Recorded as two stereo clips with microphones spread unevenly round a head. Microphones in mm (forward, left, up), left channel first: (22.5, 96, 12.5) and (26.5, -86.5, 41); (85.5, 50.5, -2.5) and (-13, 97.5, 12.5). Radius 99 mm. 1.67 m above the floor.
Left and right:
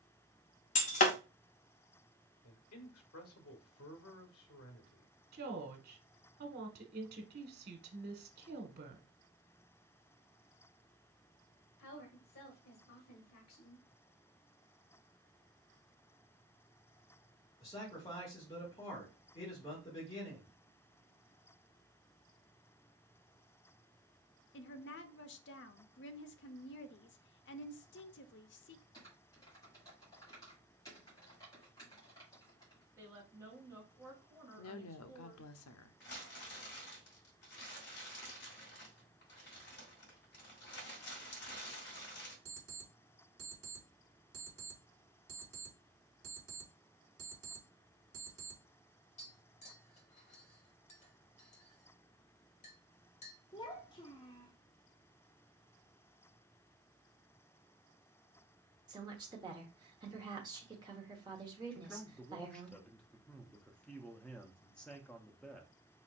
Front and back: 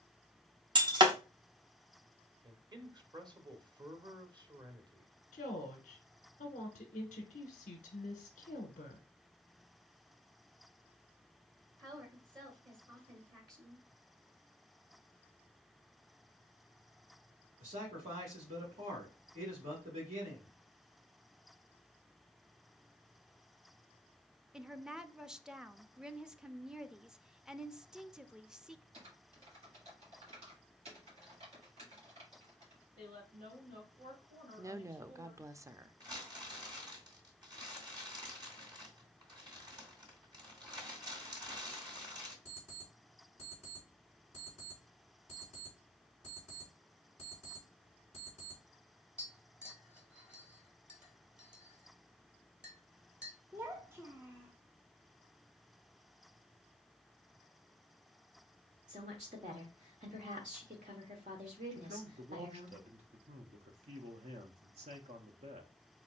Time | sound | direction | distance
0.8 | breaking glass | 145° left | 1.0 m
2.4 | a man speaking | 105° left | 1.2 m
5.3 | a woman speaking | 55° right | 1.3 m
11.8 | a woman speaking | 100° left | 1.2 m
17.6 | a man speaking | 165° left | 1.9 m
24.5 | a woman speaking | 80° left | 0.5 m
28.9 | typing on a keyboard | 165° left | 1.8 m
33.0 | a woman speaking | 165° right | 2 m
34.6 | a woman speaking | 95° left | 0.5 m
36.0 | crumpling | 125° left | 2.5 m
42.5 | an alarm clock | 140° right | 3 m
49.2 | tapping | 115° left | 1.6 m
53.5 | a child speaking | 150° left | 0.6 m
58.9 | a woman speaking | 160° right | 1.1 m
61.7 | a man speaking | straight behind | 0.6 m